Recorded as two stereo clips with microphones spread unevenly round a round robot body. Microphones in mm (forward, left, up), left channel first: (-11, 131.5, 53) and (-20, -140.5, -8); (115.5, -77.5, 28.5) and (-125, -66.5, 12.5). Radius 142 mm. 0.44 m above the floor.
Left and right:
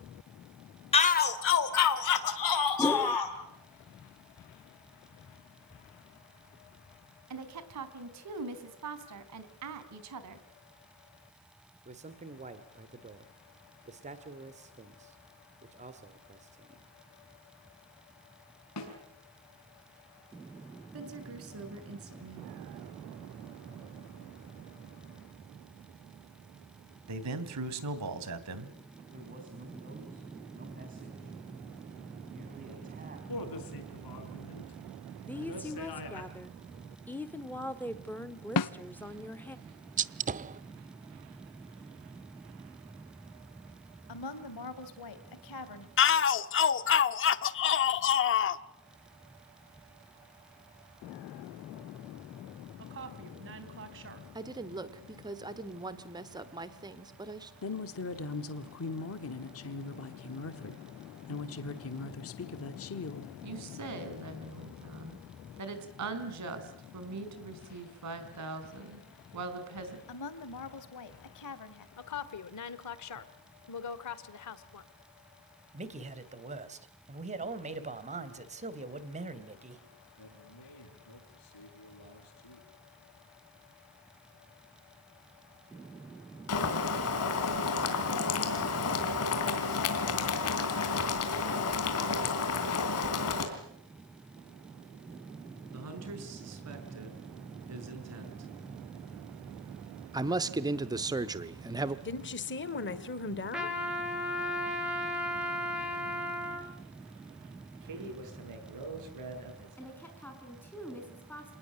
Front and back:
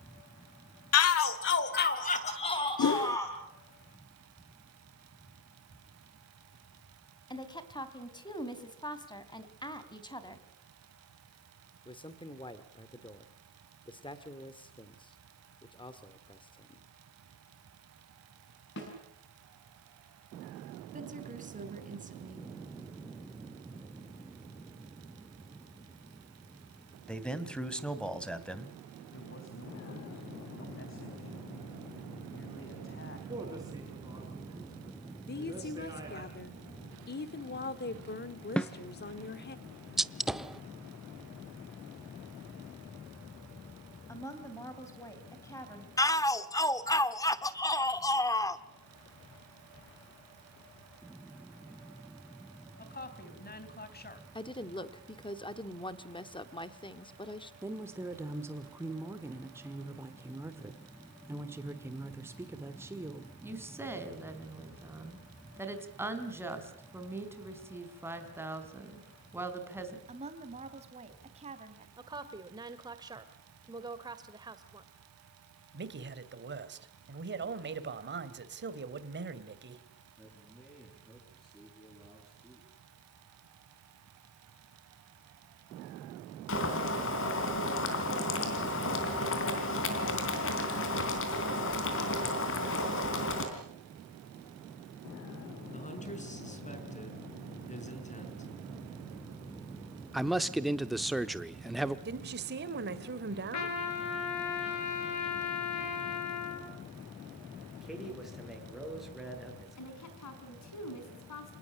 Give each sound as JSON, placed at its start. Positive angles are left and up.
{"t": 0.9, "sound": "a shout", "azimuth_deg": 15, "distance_m": 1.8}
{"t": 2.8, "sound": "a whoosh", "azimuth_deg": -5, "distance_m": 0.6}
{"t": 7.3, "sound": "a woman speaking", "azimuth_deg": -75, "distance_m": 3.0}
{"t": 11.8, "sound": "a man speaking", "azimuth_deg": -65, "distance_m": 1.8}
{"t": 18.8, "sound": "a snare drum", "azimuth_deg": 50, "distance_m": 6.5}
{"t": 20.9, "sound": "a woman speaking", "azimuth_deg": -125, "distance_m": 5.5}
{"t": 27.1, "sound": "a man speaking", "azimuth_deg": -90, "distance_m": 3.0}
{"t": 29.1, "sound": "a man speaking", "azimuth_deg": -35, "distance_m": 4.0}
{"t": 33.3, "sound": "a woman speaking", "azimuth_deg": 100, "distance_m": 5.0}
{"t": 35.2, "sound": "a woman speaking", "azimuth_deg": -10, "distance_m": 1.5}
{"t": 38.6, "sound": "a snare drum", "azimuth_deg": 85, "distance_m": 0.8}
{"t": 40.0, "sound": "a gunshot", "azimuth_deg": -100, "distance_m": 0.7}
{"t": 44.1, "sound": "a woman speaking", "azimuth_deg": 80, "distance_m": 3.5}
{"t": 46.0, "sound": "a shout", "azimuth_deg": 70, "distance_m": 0.8}
{"t": 52.8, "sound": "a woman speaking", "azimuth_deg": -50, "distance_m": 3.5}
{"t": 54.4, "sound": "a woman speaking", "azimuth_deg": -60, "distance_m": 1.4}
{"t": 57.6, "sound": "a woman speaking", "azimuth_deg": 110, "distance_m": 1.4}
{"t": 63.4, "sound": "a woman speaking", "azimuth_deg": -105, "distance_m": 4.5}
{"t": 70.1, "sound": "a woman speaking", "azimuth_deg": 110, "distance_m": 2.5}
{"t": 72.0, "sound": "a woman speaking", "azimuth_deg": 105, "distance_m": 1.9}
{"t": 75.7, "sound": "a man speaking", "azimuth_deg": -150, "distance_m": 2.5}
{"t": 80.2, "sound": "a man speaking", "azimuth_deg": 85, "distance_m": 8.0}
{"t": 86.5, "sound": "boiling", "azimuth_deg": 45, "distance_m": 3.5}
{"t": 95.7, "sound": "a man speaking", "azimuth_deg": -65, "distance_m": 6.0}
{"t": 100.1, "sound": "a man speaking", "azimuth_deg": -100, "distance_m": 0.9}
{"t": 102.0, "sound": "a woman speaking", "azimuth_deg": 140, "distance_m": 2.0}
{"t": 103.5, "sound": "a trumpet", "azimuth_deg": -5, "distance_m": 3.5}
{"t": 107.8, "sound": "a man speaking", "azimuth_deg": -95, "distance_m": 9.5}
{"t": 109.8, "sound": "a woman speaking", "azimuth_deg": 0, "distance_m": 6.0}